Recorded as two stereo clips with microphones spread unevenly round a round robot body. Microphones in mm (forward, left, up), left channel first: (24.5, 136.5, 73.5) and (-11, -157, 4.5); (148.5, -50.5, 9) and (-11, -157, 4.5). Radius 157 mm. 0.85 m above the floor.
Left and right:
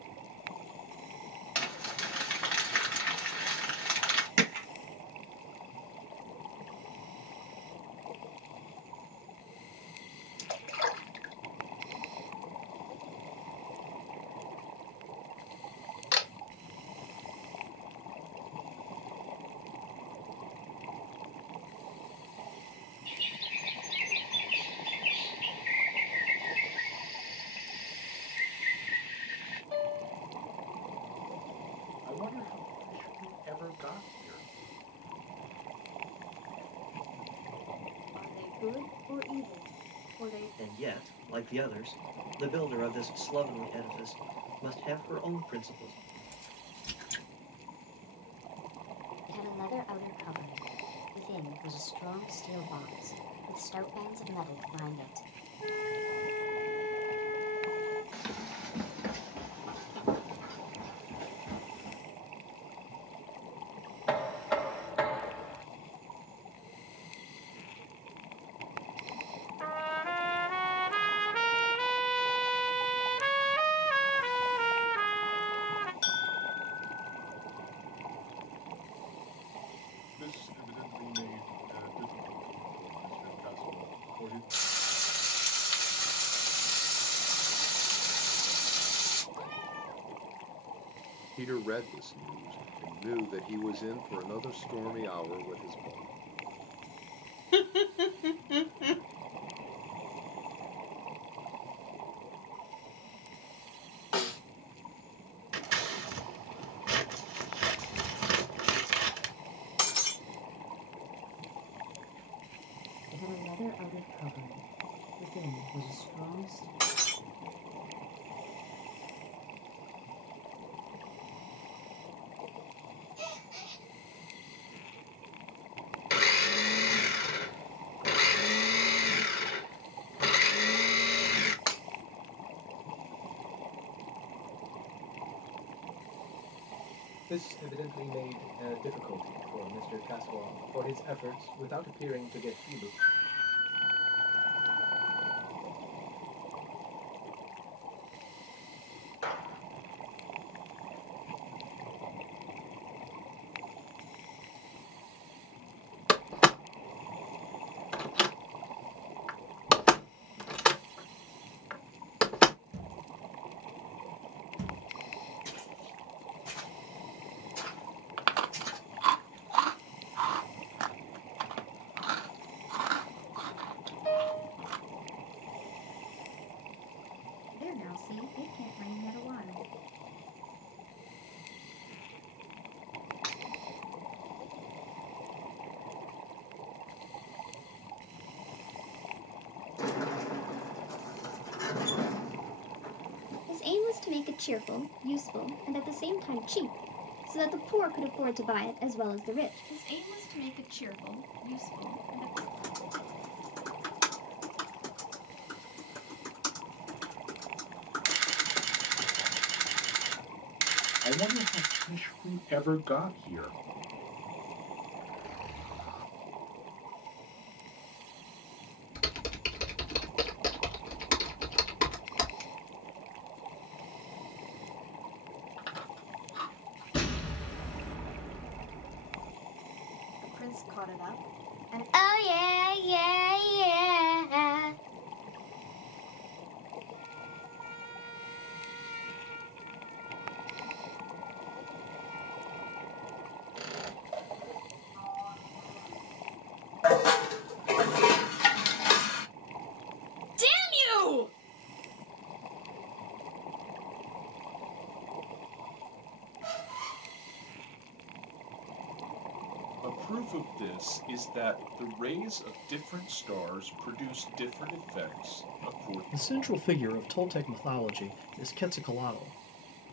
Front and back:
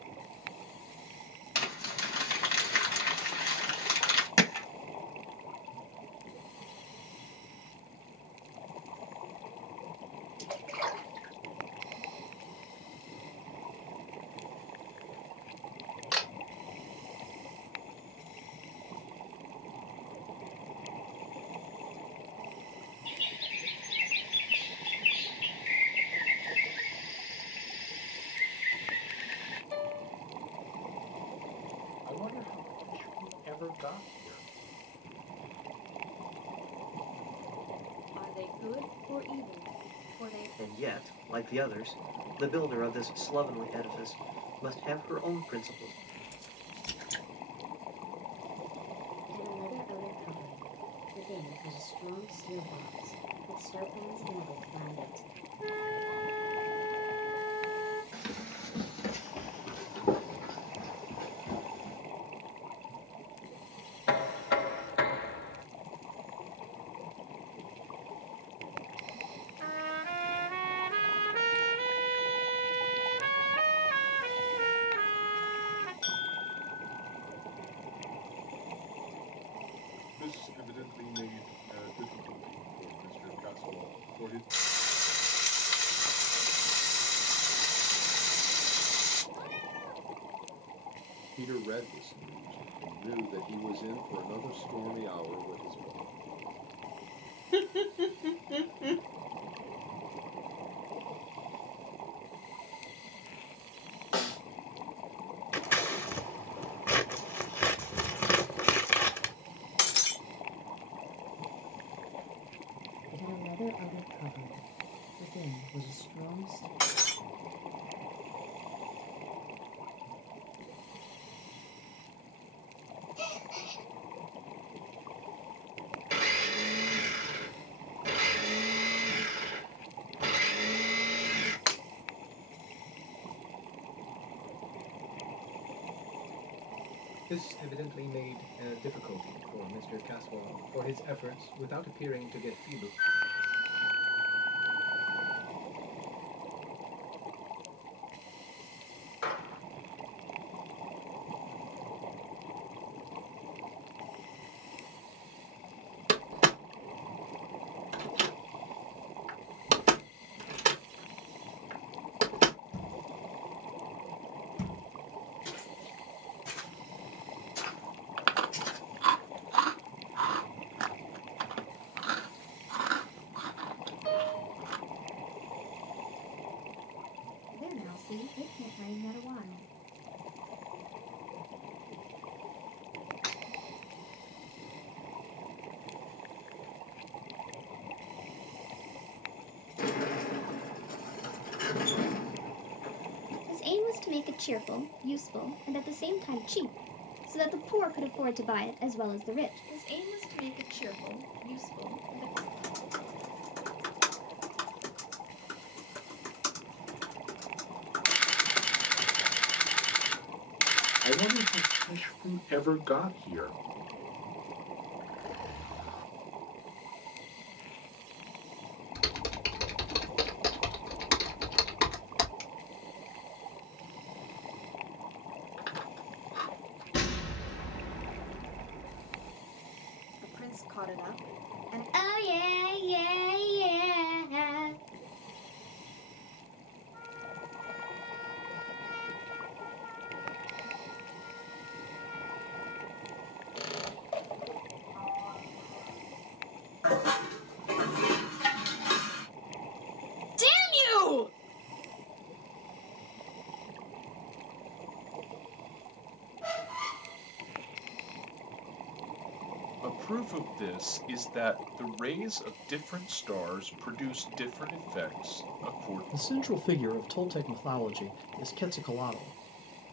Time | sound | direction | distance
1.6 | crumpling | straight ahead | 3 m
4.4 | hammering | 40° right | 1.3 m
10.4 | a splash | 130° left | 1.0 m
16.1 | a camera shutter | 125° left | 1.0 m
23.1 | a bird | 25° left | 1.7 m
29.7 | a piano | 5° right | 3 m
32.0 | a man speaking | 20° right | 1.7 m
38.1 | a woman speaking | 5° right | 1.4 m
40.6 | a man speaking | 10° left | 2.5 m
46.0 | a crack | straight ahead | 3.5 m
49.3 | a woman speaking | 110° left | 1.0 m
55.6 | a flute | 35° left | 0.9 m
58.1 | running footsteps | 140° left | 0.9 m
64.1 | knocking | 5° right | 0.8 m
69.6 | a trumpet | straight behind | 0.6 m
76.0 | a bell | 75° left | 0.7 m
80.2 | a man speaking | 15° left | 2.5 m
84.5 | frying | 10° left | 4 m
89.3 | a cat meowing | 20° right | 2.5 m
91.4 | a man speaking | 165° right | 0.5 m
97.5 | laughter | 115° left | 0.7 m
104.1 | a snare drum | 45° left | 1.5 m
105.5 | scissors | 45° right | 0.9 m
109.8 | breaking glass | 20° left | 0.7 m
113.1 | a woman speaking | 5° right | 0.7 m
116.8 | breaking glass | 10° left | 3.5 m
123.2 | a gasp | 20° right | 2.5 m
126.1 | a blender | 145° left | 0.6 m
131.7 | breaking glass | 10° left | 1.4 m
137.3 | a man speaking | straight ahead | 3 m
143.0 | a flute | 5° left | 3.5 m
149.2 | a gunshot | 10° left | 2.5 m
156.1 | a door slam | 175° right | 0.6 m
162.7 | a thud | 10° right | 2.5 m
165.4 | footsteps | 20° left | 3 m
168.2 | chewing | 130° right | 0.5 m
174.1 | a piano | 20° left | 3 m
177.5 | a woman speaking | 80° left | 0.9 m
183.2 | breaking glass | straight ahead | 3 m
189.8 | a sliding door | 5° right | 0.6 m
193.5 | a woman speaking | 10° left | 0.9 m
199.7 | a woman speaking | 50° left | 1.5 m
202.4 | typing on a keyboard | 5° left | 2.5 m
208.1 | a camera shutter | 50° right | 0.6 m
211.0 | a man speaking | 15° left | 1.9 m
215.0 | a zipper | 15° left | 3.5 m
218.9 | typing on a keyboard | 15° left | 1.2 m
222.4 | a finger snap | 5° right | 3.5 m
225.6 | chewing | 5° left | 1.9 m
226.9 | an explosion | 10° left | 1.6 m
230.2 | a woman speaking | 30° left | 1.4 m
231.9 | singing | 90° left | 0.7 m
236.9 | a trumpet | straight ahead | 3 m
243.6 | a squeak | 10° right | 0.7 m
244.9 | a sliding door | 20° left | 3 m
246.8 | dishes clattering | 80° left | 0.6 m
250.4 | a shout | 35° right | 1.3 m
256.4 | a squeak | 50° right | 1.0 m
259.8 | a man speaking | 65° right | 1.2 m
266.1 | a man speaking | 30° left | 0.6 m